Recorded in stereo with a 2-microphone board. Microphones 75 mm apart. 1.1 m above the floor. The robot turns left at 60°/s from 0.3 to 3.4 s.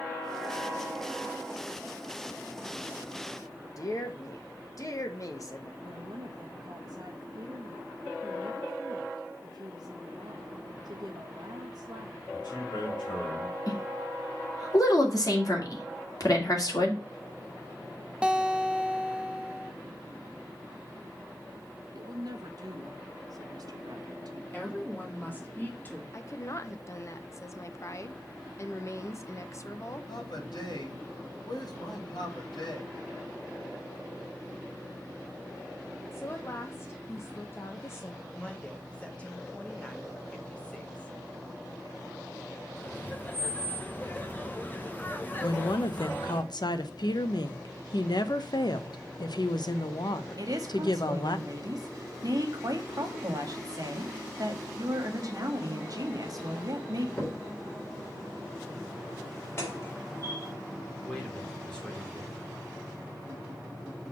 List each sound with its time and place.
3.8 s a woman speaking: 50° left (ahead or behind), 1.3 m
5.8 s a woman speaking: 55° right (ahead or behind), 1.1 m
12.3 s a man speaking: 60° left (ahead or behind), 2.5 m
13.7 s a woman speaking: 50° left (ahead or behind), 2.5 m
18.2 s a guitar: 15° right (ahead or behind), 0.5 m
21.9 s a woman speaking: 60° right (ahead or behind), 1.1 m
24.5 s a woman speaking: 25° left (ahead or behind), 2 m
26.1 s a woman speaking: 40° left (ahead or behind), 0.6 m
30.1 s a man speaking: 70° left (ahead or behind), 2.5 m
36.1 s a woman speaking: 35° left (ahead or behind), 0.6 m
38.3 s a woman speaking: 15° left (ahead or behind), 1.4 m
42.8 s laughter: 25° left (ahead or behind), 1.2 m
45.4 s a woman speaking: 65° left (ahead or behind), 0.7 m
50.4 s a woman speaking: 55° right (ahead or behind), 1.7 m
57.2 s a crack: 35° left (ahead or behind), 2.5 m
61.0 s a man speaking: 10° left (ahead or behind), 2.5 m